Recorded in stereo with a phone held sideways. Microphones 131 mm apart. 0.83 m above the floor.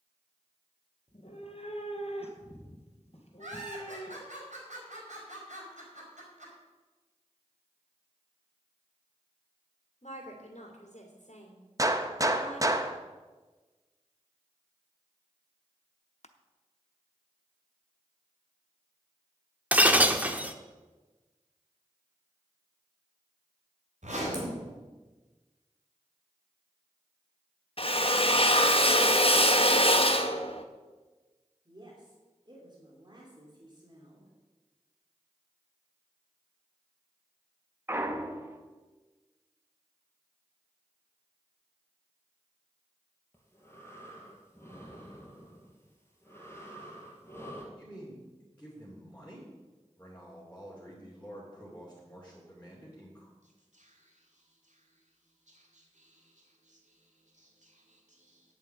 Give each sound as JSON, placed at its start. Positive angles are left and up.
{"t": 1.1, "sound": "a cat meowing", "side_deg": 55, "distance_m": 1.8}
{"t": 3.4, "sound": "laughter", "side_deg": -80, "distance_m": 5.5}
{"t": 10.0, "sound": "a woman speaking", "side_deg": 75, "distance_m": 2.5}
{"t": 11.8, "sound": "a gunshot", "side_deg": -25, "distance_m": 0.8}
{"t": 16.2, "sound": "crushing", "side_deg": 65, "distance_m": 0.7}
{"t": 19.7, "sound": "breaking glass", "side_deg": -10, "distance_m": 0.8}
{"t": 24.0, "sound": "a zipper", "side_deg": -75, "distance_m": 4.0}
{"t": 27.8, "sound": "a drill", "side_deg": 50, "distance_m": 0.8}
{"t": 31.6, "sound": "a woman speaking", "side_deg": -35, "distance_m": 3.0}
{"t": 37.9, "sound": "a clunk", "side_deg": -20, "distance_m": 1.0}
{"t": 43.3, "sound": "breathing", "side_deg": 20, "distance_m": 3.0}
{"t": 47.8, "sound": "a man speaking", "side_deg": 15, "distance_m": 2.5}
{"t": 53.4, "sound": "whispering", "side_deg": -80, "distance_m": 2.5}